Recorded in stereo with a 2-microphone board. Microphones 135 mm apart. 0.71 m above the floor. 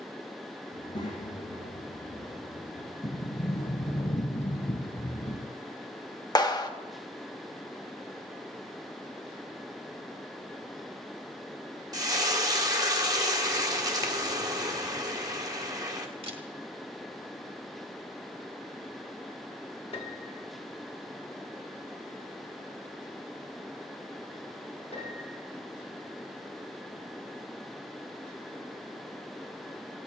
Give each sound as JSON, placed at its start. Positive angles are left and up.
{"t": 0.7, "sound": "a child speaking", "side_deg": 80, "distance_m": 3.5}
{"t": 3.0, "sound": "a sliding door", "side_deg": 45, "distance_m": 4.0}
{"t": 6.3, "sound": "a clap", "side_deg": 30, "distance_m": 1.1}
{"t": 11.9, "sound": "frying", "side_deg": -25, "distance_m": 1.9}
{"t": 16.2, "sound": "a camera shutter", "side_deg": -40, "distance_m": 2.0}
{"t": 19.9, "sound": "a piano", "side_deg": 45, "distance_m": 1.2}
{"t": 24.9, "sound": "a piano", "side_deg": 50, "distance_m": 6.0}